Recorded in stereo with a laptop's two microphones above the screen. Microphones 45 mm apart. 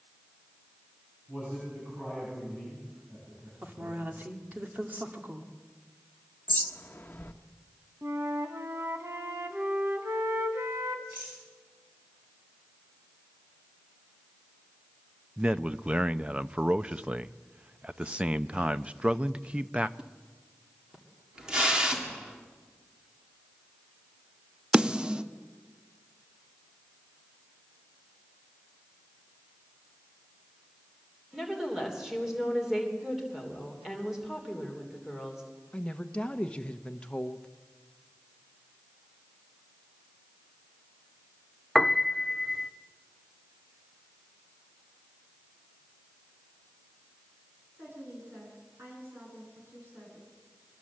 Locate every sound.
1.3 s a man speaking: 35° right (ahead or behind), 8 m
3.6 s a woman speaking: 40° right (ahead or behind), 1.8 m
6.5 s a bird: 45° left (ahead or behind), 1.0 m
8.0 s a flute: 70° right (ahead or behind), 1.9 m
11.1 s a rattle: 50° right (ahead or behind), 7.5 m
15.4 s a man speaking: 25° right (ahead or behind), 0.6 m
20.0 s a splash: 20° right (ahead or behind), 1.9 m
24.7 s a snare drum: 20° right (ahead or behind), 0.7 m
31.3 s a woman speaking: 10° right (ahead or behind), 3 m
35.7 s a woman speaking: 25° left (ahead or behind), 0.9 m
41.8 s a piano: centre (ahead or behind), 0.6 m
47.8 s a woman speaking: 60° right (ahead or behind), 9.5 m